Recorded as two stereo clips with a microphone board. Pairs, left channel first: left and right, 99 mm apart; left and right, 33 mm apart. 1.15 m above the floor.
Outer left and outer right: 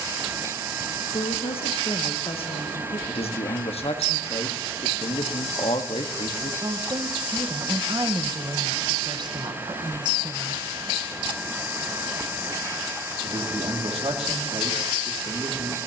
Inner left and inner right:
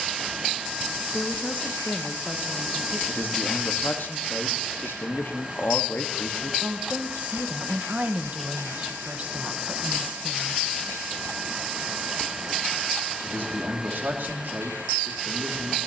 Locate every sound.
1.1 s a woman speaking: 70° left (ahead or behind), 1.5 m
3.1 s a man speaking: 85° left, 1.4 m
6.6 s a woman speaking: 45° right (ahead or behind), 1.2 m
13.2 s a man speaking: 75° right (ahead or behind), 2.5 m